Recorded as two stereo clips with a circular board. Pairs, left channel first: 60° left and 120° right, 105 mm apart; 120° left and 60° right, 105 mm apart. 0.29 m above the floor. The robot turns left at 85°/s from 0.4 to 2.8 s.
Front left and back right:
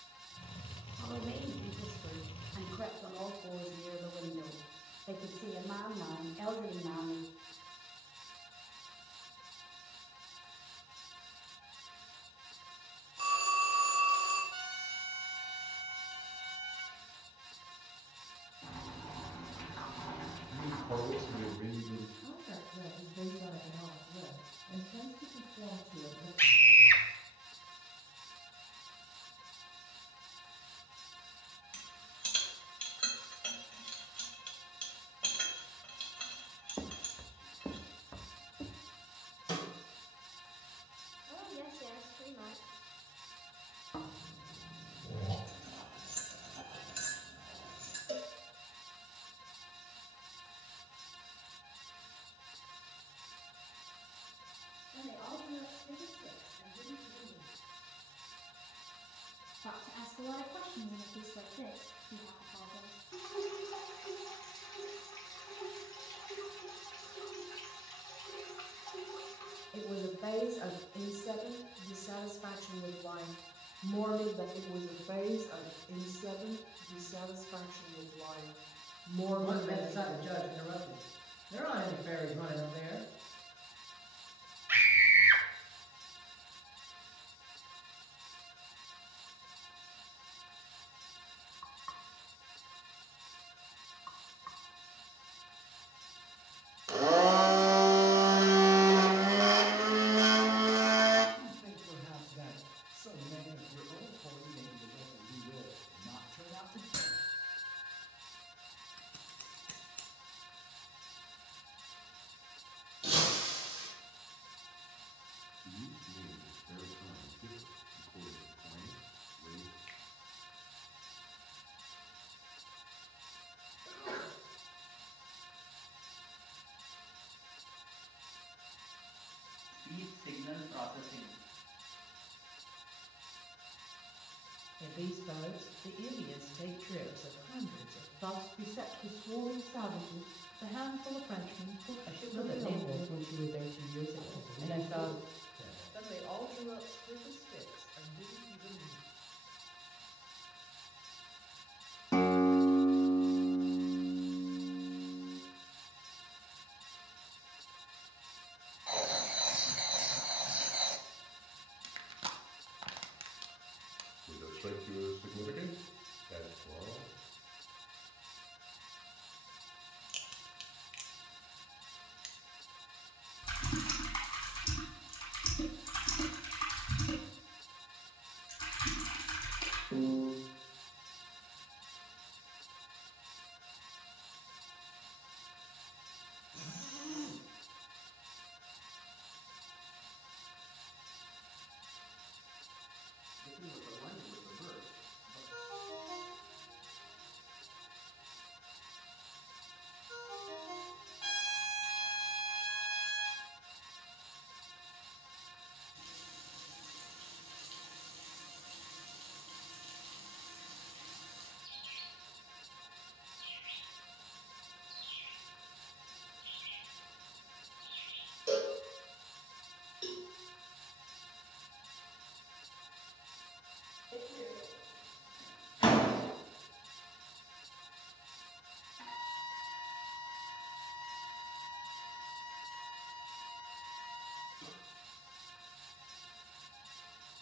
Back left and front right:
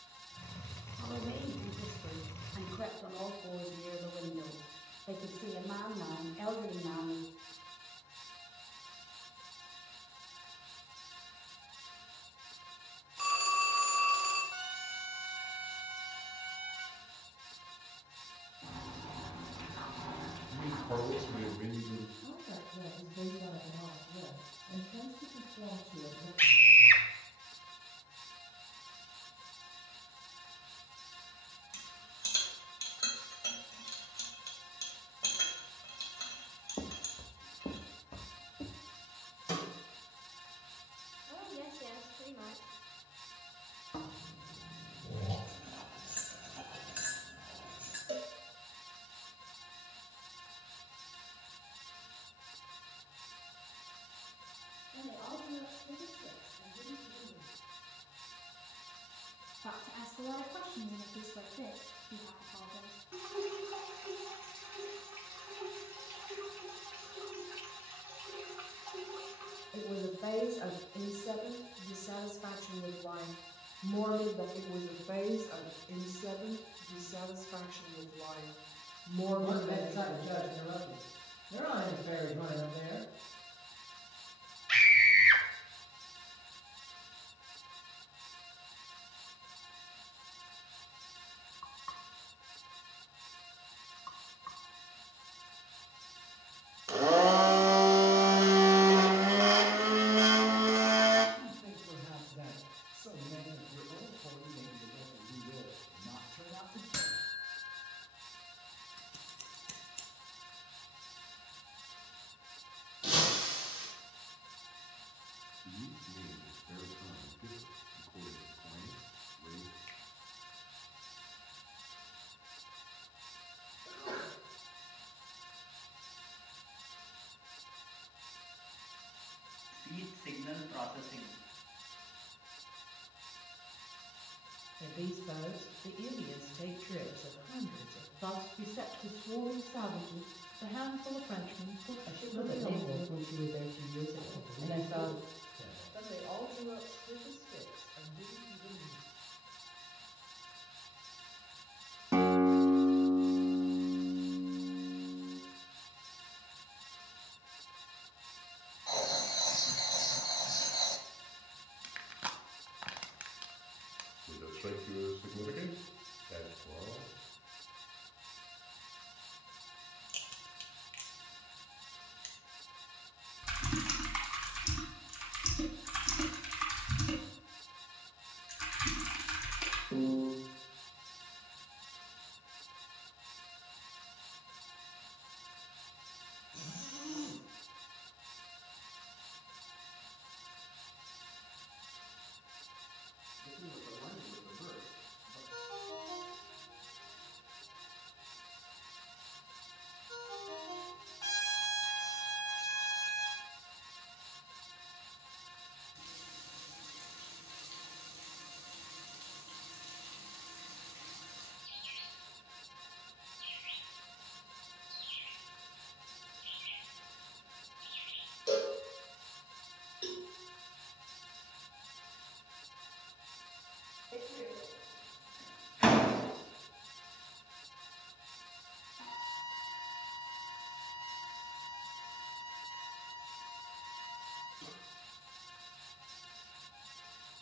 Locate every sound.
1.0 s a woman speaking: 25° right, 1.4 m; by 7.2 s straight behind, 1.4 m
13.2 s a phone ringing: 145° right, 2 m
14.5 s a trumpet: 130° right, 1.2 m
18.6 s boiling: 120° left, 2.5 m
20.5 s a man speaking: 135° right, 1.4 m
22.2 s a woman speaking: 110° left, 3 m
26.4 s a scream: 85° left, 0.9 m
31.7 s a rattle: 130° left, 1.8 m
36.8 s footsteps: 155° left, 0.8 m; by 38.7 s 115° left, 1.6 m
39.5 s a snare drum: 80° left, 1.8 m
41.3 s a woman speaking: 85° right, 1.1 m
43.9 s snoring: 100° left, 0.8 m
45.5 s cutlery clinking: 135° right, 1.1 m
48.1 s a cowbell: 90° right, 0.7 m
54.9 s a woman speaking: 90° left, 4 m
59.6 s a woman speaking: 65° left, 2 m
63.1 s dripping: 10° left, 0.9 m
69.7 s a woman speaking: 90° left, 1.3 m
74.5 s a woman speaking: 140° right, 1.2 m
79.4 s a man speaking: 150° left, 3.5 m
84.7 s a scream: 160° right, 1.1 m
91.6 s knocking: 115° left, 0.7 m
96.9 s a blender: 95° right, 0.7 m
101.4 s a man speaking: 30° right, 1.3 m
106.9 s a buzzer: 150° right, 2 m
109.0 s scissors: 135° left, 0.8 m
113.0 s breaking glass: 140° right, 3.5 m
115.6 s a man speaking: 65° left, 2 m
119.9 s a finger snap: 160° left, 0.9 m
123.8 s a sneeze: 100° left, 3 m
129.7 s a man speaking: 155° right, 2 m
134.8 s a woman speaking: 85° left, 1.1 m
138.2 s a woman speaking: 170° left, 1.6 m
142.1 s a woman speaking: 40° right, 1.3 m
144.2 s a man speaking: 100° right, 1.5 m
145.9 s a woman speaking: 35° right, 1.2 m
152.1 s a guitar: 5° left, 0.7 m
158.9 s writing: 165° left, 0.6 m
161.8 s crushing: 130° right, 0.5 m
164.3 s a man speaking: 95° right, 0.9 m
170.1 s a crack: 160° left, 1.0 m
173.4 s typing on a keyboard: 25° left, 2.5 m
179.9 s a piano: 170° right, 2.5 m
186.5 s a zipper: 125° left, 1.8 m
193.4 s a man speaking: 165° left, 2.5 m
195.5 s a ringtone: 70° right, 1.0 m
201.2 s a trumpet: 65° left, 1.2 m
205.9 s a running tap: 120° right, 2.5 m
211.6 s a bird: 160° right, 2.5 m
218.5 s a cowbell: 175° left, 1.7 m
220.0 s a cowbell: 15° left, 1.5 m
224.1 s a door slam: 40° left, 1.2 m
229.0 s a violin: 130° left, 1.3 m
234.6 s a snare drum: 100° left, 4 m